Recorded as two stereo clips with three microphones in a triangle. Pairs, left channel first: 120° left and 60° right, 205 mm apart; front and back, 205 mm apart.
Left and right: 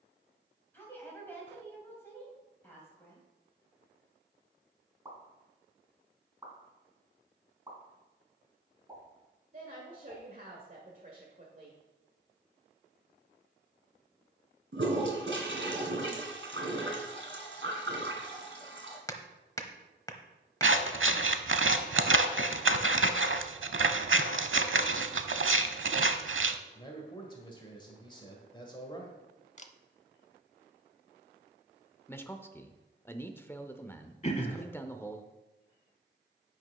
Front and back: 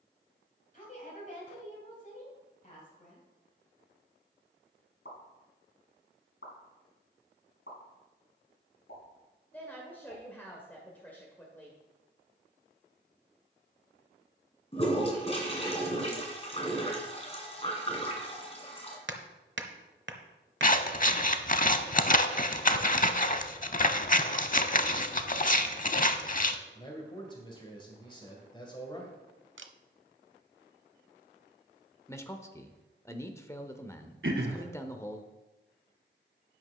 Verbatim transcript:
Have you ever been to the Emerald City? asked Greg. Then I will show you how, said Patricia quickly. And I reported to Mister Edison. He said, that's all right. Meshkovsky, a neat, frail little man, was coming down the hall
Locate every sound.
0.7 s a woman speaking: 40° left, 2.5 m
5.0 s a pop: 10° left, 3 m
9.5 s a woman speaking: 80° right, 1.5 m
14.7 s a toilet flushing: 60° right, 2 m
19.1 s hammering: 170° right, 0.9 m
20.6 s scissors: 50° right, 0.6 m
26.7 s a man speaking: 60° left, 1.9 m
29.6 s a camera shutter: 170° left, 0.6 m
32.1 s a man speaking: 55° left, 0.8 m
34.2 s throat clearing: 175° left, 1.3 m